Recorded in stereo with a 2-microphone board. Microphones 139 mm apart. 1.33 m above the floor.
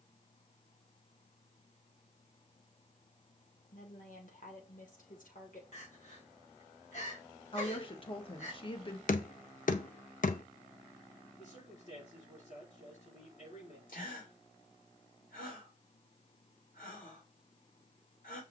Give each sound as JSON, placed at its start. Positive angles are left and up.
{"t": 3.7, "sound": "a woman speaking", "side_deg": 70, "distance_m": 2.0}
{"t": 5.7, "sound": "crying", "side_deg": 55, "distance_m": 1.8}
{"t": 7.5, "sound": "a woman speaking", "side_deg": 40, "distance_m": 1.1}
{"t": 9.1, "sound": "knocking", "side_deg": 70, "distance_m": 0.5}
{"t": 11.4, "sound": "a man speaking", "side_deg": 60, "distance_m": 4.5}
{"t": 13.9, "sound": "a gasp", "side_deg": 85, "distance_m": 2.5}